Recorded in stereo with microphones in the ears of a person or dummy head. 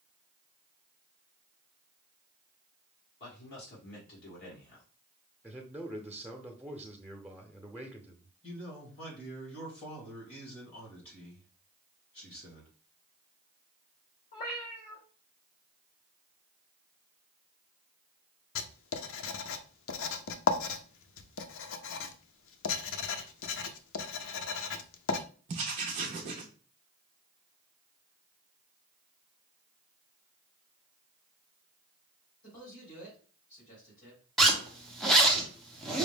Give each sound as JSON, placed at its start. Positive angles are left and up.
{"t": 3.2, "sound": "a man speaking", "side_deg": 50, "distance_m": 1.8}
{"t": 5.4, "sound": "a man speaking", "side_deg": -5, "distance_m": 0.6}
{"t": 8.4, "sound": "a man speaking", "side_deg": 45, "distance_m": 3.0}
{"t": 14.3, "sound": "a cat meowing", "side_deg": 50, "distance_m": 2.5}
{"t": 18.6, "sound": "writing", "side_deg": 65, "distance_m": 0.5}
{"t": 25.5, "sound": "writing", "side_deg": -25, "distance_m": 0.6}
{"t": 32.4, "sound": "a man speaking", "side_deg": 60, "distance_m": 2.5}
{"t": 34.4, "sound": "a zipper", "side_deg": 5, "distance_m": 0.7}